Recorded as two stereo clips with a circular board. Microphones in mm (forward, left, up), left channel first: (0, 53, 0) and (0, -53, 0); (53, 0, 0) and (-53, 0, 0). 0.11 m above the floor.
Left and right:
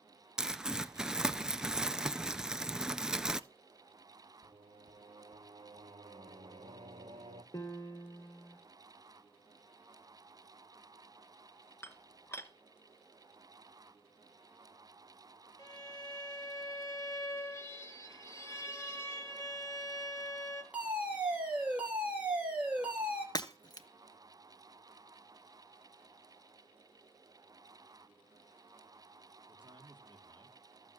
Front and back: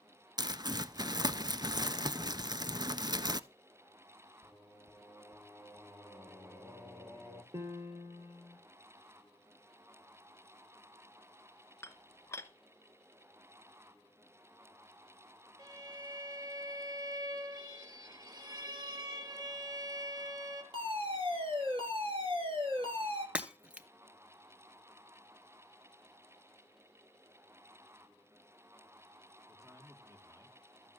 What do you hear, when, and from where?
0.4 s crumpling: 170° right, 0.5 m
4.4 s singing: 105° right, 1.7 m
7.5 s a piano: 135° left, 1.5 m
11.8 s dishes clattering: 45° left, 0.9 m
15.6 s a violin: 140° left, 2 m
20.7 s a fire alarm: 165° right, 4 m
23.4 s breaking glass: 105° left, 1.1 m
29.5 s a man speaking: 125° right, 3 m